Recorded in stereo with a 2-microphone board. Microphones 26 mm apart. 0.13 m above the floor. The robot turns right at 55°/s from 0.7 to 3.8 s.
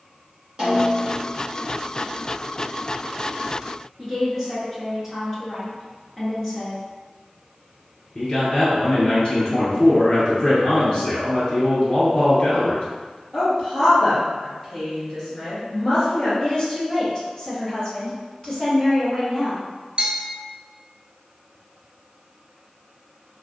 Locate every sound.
0.6 s a snare drum: 140° right, 1.8 m; by 1.3 s 105° right, 1.8 m
4.0 s a woman speaking: centre (ahead or behind), 1.5 m
8.2 s a man speaking: 45° left (ahead or behind), 1.5 m
13.3 s a woman speaking: 15° left (ahead or behind), 2.0 m
16.4 s a woman speaking: 25° left (ahead or behind), 1.9 m
20.0 s a bell: 50° right (ahead or behind), 1.0 m